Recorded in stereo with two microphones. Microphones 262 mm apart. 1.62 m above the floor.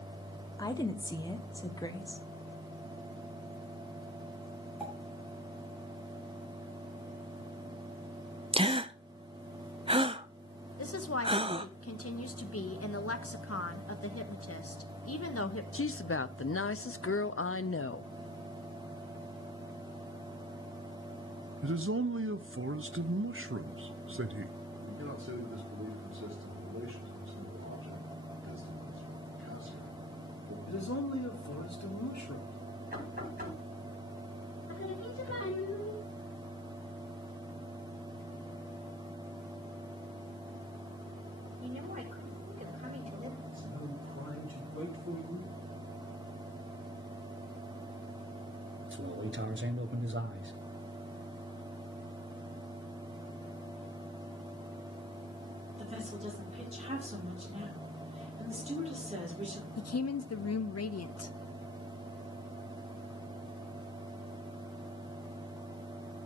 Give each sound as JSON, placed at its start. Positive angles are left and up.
{"t": 0.6, "sound": "a woman speaking", "side_deg": 15, "distance_m": 1.3}
{"t": 4.8, "sound": "a pop", "side_deg": 0, "distance_m": 7.5}
{"t": 8.5, "sound": "a gasp", "side_deg": -20, "distance_m": 0.6}
{"t": 10.8, "sound": "a woman speaking", "side_deg": 60, "distance_m": 1.3}
{"t": 15.7, "sound": "a woman speaking", "side_deg": 55, "distance_m": 0.7}
{"t": 21.6, "sound": "a man speaking", "side_deg": -50, "distance_m": 0.7}
{"t": 24.8, "sound": "a man speaking", "side_deg": -50, "distance_m": 3.5}
{"t": 30.7, "sound": "a man speaking", "side_deg": 80, "distance_m": 2.5}
{"t": 32.9, "sound": "knocking", "side_deg": -35, "distance_m": 5.0}
{"t": 34.7, "sound": "singing", "side_deg": 55, "distance_m": 1.9}
{"t": 41.6, "sound": "a woman speaking", "side_deg": -25, "distance_m": 5.0}
{"t": 43.5, "sound": "a man speaking", "side_deg": -45, "distance_m": 3.0}
{"t": 48.9, "sound": "a man speaking", "side_deg": -45, "distance_m": 1.2}
{"t": 55.8, "sound": "a woman speaking", "side_deg": -25, "distance_m": 5.5}
{"t": 59.8, "sound": "a woman speaking", "side_deg": 65, "distance_m": 0.5}